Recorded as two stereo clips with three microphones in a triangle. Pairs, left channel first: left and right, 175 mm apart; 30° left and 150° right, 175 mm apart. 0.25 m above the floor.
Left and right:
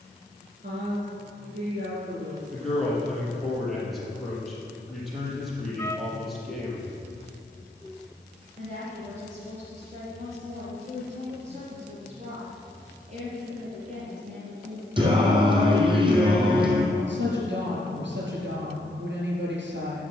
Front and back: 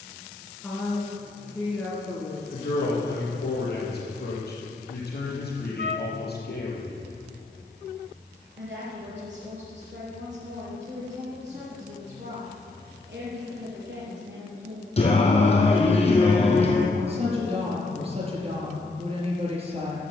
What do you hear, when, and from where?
0.6 s a woman speaking: 50° right, 3 m
2.5 s a man speaking: straight ahead, 5.5 m
5.8 s a trumpet: 20° left, 0.6 m
8.6 s a woman speaking: 140° right, 5 m
15.0 s singing: 25° right, 2 m
16.9 s a woman speaking: 95° right, 5 m